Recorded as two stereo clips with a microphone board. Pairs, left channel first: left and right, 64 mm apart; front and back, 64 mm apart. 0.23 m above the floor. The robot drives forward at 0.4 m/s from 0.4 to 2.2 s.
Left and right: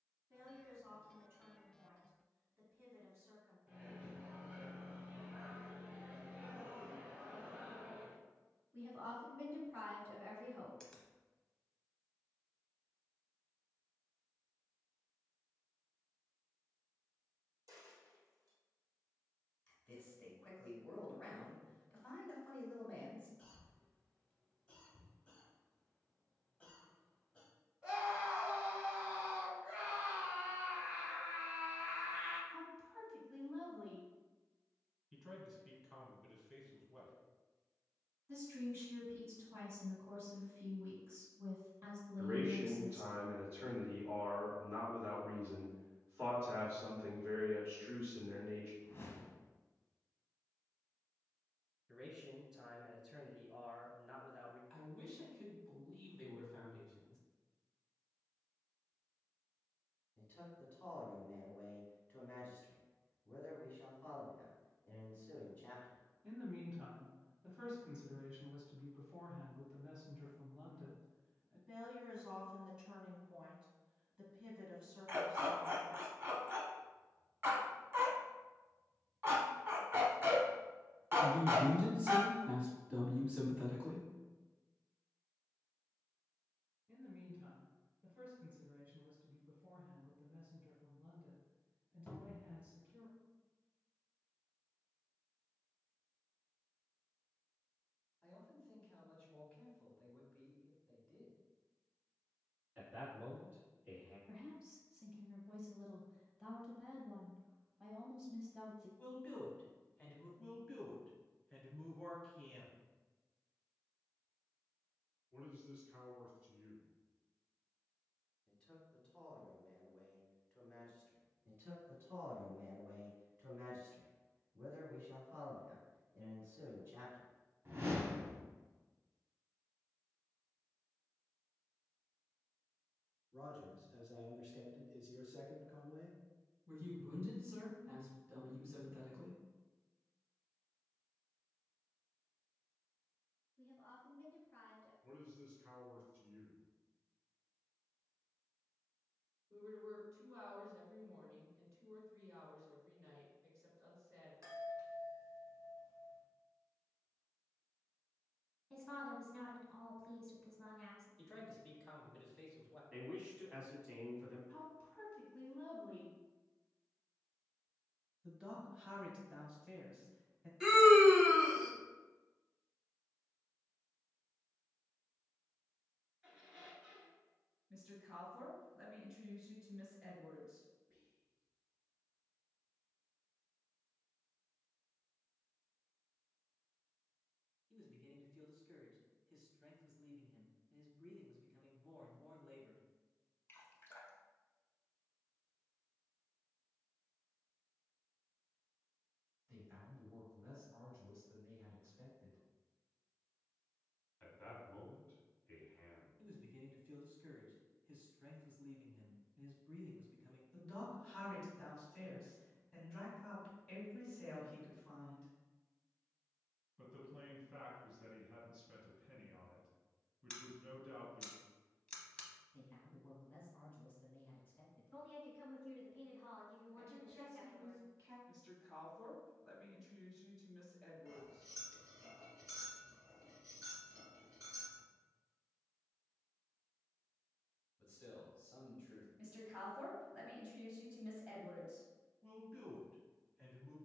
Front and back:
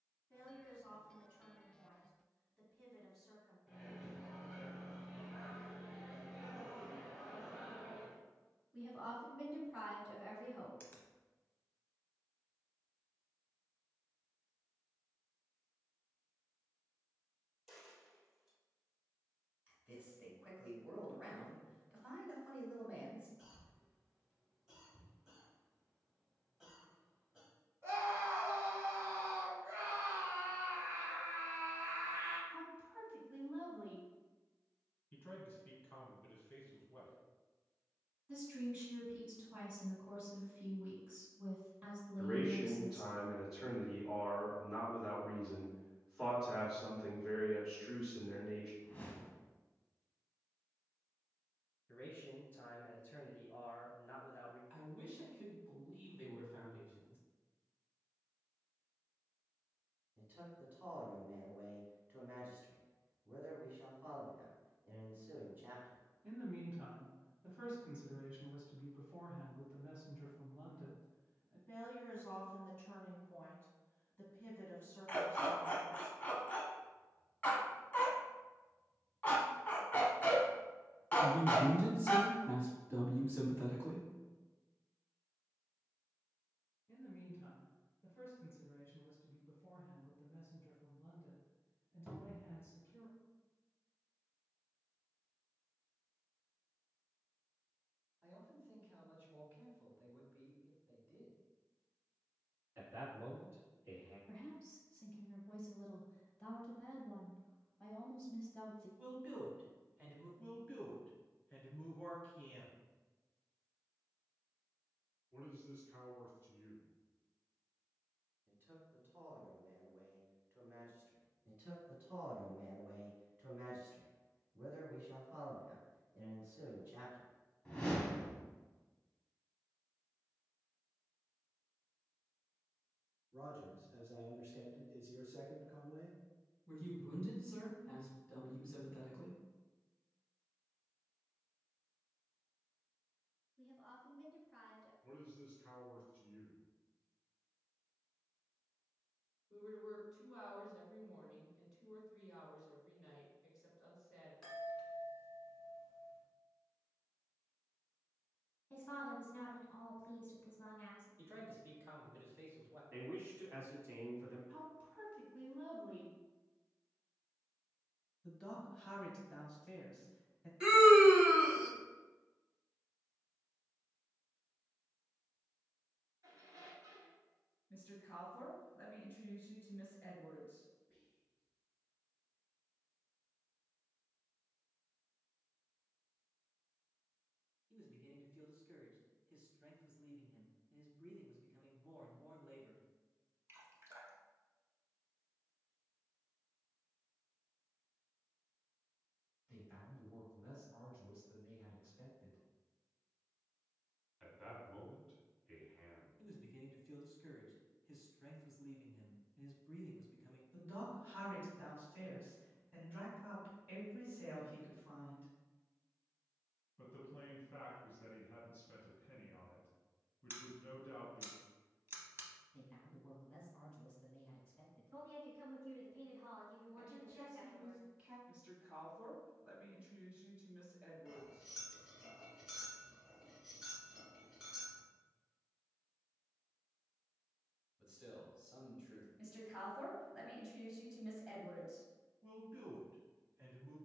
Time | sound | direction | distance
0.3 | a woman speaking | 45° right | 1.9 m
3.7 | a microwave | 95° right | 0.7 m
8.7 | a woman speaking | 110° right | 1.8 m
10.8 | a finger snap | 15° left | 0.8 m
17.7 | a dropped coin | 95° right | 1.7 m
19.7 | a man speaking | 135° left | 1.2 m
23.4 | a cough | 120° left | 1.2 m
27.8 | a scream | 155° right | 1.6 m
32.5 | a woman speaking | 170° right | 1.3 m
35.1 | a man speaking | 15° right | 1.2 m
38.3 | a woman speaking | 115° right | 1.8 m
42.2 | a man speaking | 100° right | 2.0 m
48.8 | a whoosh | 60° left | 0.6 m
51.9 | a man speaking | 15° right | 1.2 m
54.7 | a man speaking | 170° left | 1.4 m
60.2 | a man speaking | 140° left | 1.2 m
66.2 | a woman speaking | 150° right | 1.2 m
71.7 | a woman speaking | 40° right | 1.5 m
75.1 | a dog barking | 55° right | 0.7 m
81.2 | a man speaking | 150° right | 1.3 m
86.9 | a woman speaking | 40° right | 1.8 m
92.1 | a cupboard door | 130° left | 0.9 m
98.2 | a man speaking | 150° left | 1.2 m
102.8 | a man speaking | 145° right | 1.3 m
104.3 | a woman speaking | 45° right | 1.1 m
109.0 | a man speaking | 140° left | 1.1 m
110.4 | a man speaking | 35° left | 1.2 m
115.3 | a man speaking | 155° right | 1.6 m
118.5 | a man speaking | 160° left | 1.2 m
121.5 | a man speaking | 115° right | 1.8 m
127.7 | a whoosh | 65° right | 0.8 m
133.3 | a man speaking | 165° right | 1.4 m
136.7 | a man speaking | 65° right | 1.4 m
143.6 | a woman speaking | 90° left | 1.3 m
145.0 | a man speaking | 50° right | 1.8 m
149.5 | a woman speaking | 105° right | 1.9 m
154.4 | a chime | 85° right | 1.2 m
158.7 | a woman speaking | 5° right | 1.1 m
161.2 | a man speaking | 165° left | 1.2 m
162.9 | a man speaking | 160° right | 1.4 m
164.5 | a woman speaking | 140° left | 1.4 m
168.2 | a man speaking | 60° right | 1.0 m
170.6 | a scream | 150° right | 1.0 m
176.2 | a squeak | 165° right | 1.2 m
177.7 | a woman speaking | 25° right | 1.4 m
180.9 | whispering | 50° right | 1.3 m
187.7 | a man speaking | 170° right | 0.9 m
193.5 | dripping | 140° left | 0.6 m
199.5 | a man speaking | 110° right | 1.9 m
204.2 | a man speaking | 110° left | 1.3 m
206.2 | a man speaking | 90° right | 1.0 m
210.5 | a man speaking | 165° left | 1.8 m
216.8 | a man speaking | 30° right | 1.3 m
220.3 | scissors | 160° left | 0.5 m
222.5 | a man speaking | 75° left | 1.0 m
224.9 | a woman speaking | 155° left | 1.5 m
226.8 | a woman speaking | 110° right | 1.9 m
228.3 | a woman speaking | straight behind | 1.0 m
231.1 | cutlery clinking | 100° right | 1.7 m
237.8 | a man speaking | 115° left | 1.1 m
239.2 | a woman speaking | 120° right | 1.1 m
242.2 | a man speaking | 165° right | 1.2 m